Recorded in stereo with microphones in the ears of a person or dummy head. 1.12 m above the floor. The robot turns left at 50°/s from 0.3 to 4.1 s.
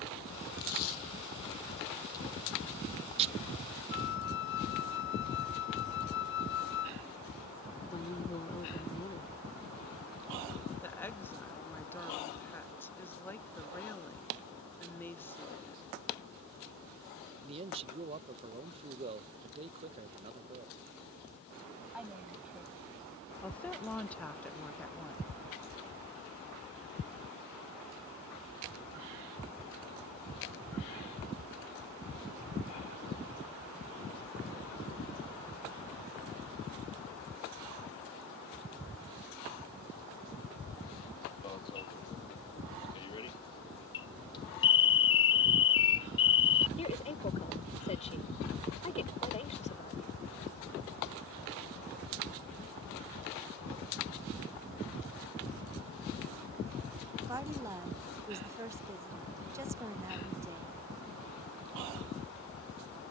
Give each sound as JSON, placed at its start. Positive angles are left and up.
{"t": 0.6, "sound": "tape being pulled", "side_deg": 85}
{"t": 3.9, "sound": "a flute", "side_deg": 55}
{"t": 7.9, "sound": "a woman speaking", "side_deg": 25}
{"t": 10.8, "sound": "a woman speaking", "side_deg": 10}
{"t": 17.4, "sound": "a man speaking", "side_deg": -35}
{"t": 21.9, "sound": "a woman speaking", "side_deg": -5}
{"t": 23.4, "sound": "a woman speaking", "side_deg": 5}
{"t": 41.4, "sound": "an alarm", "side_deg": 25}
{"t": 46.8, "sound": "a woman speaking", "side_deg": 35}
{"t": 57.3, "sound": "a woman speaking", "side_deg": -15}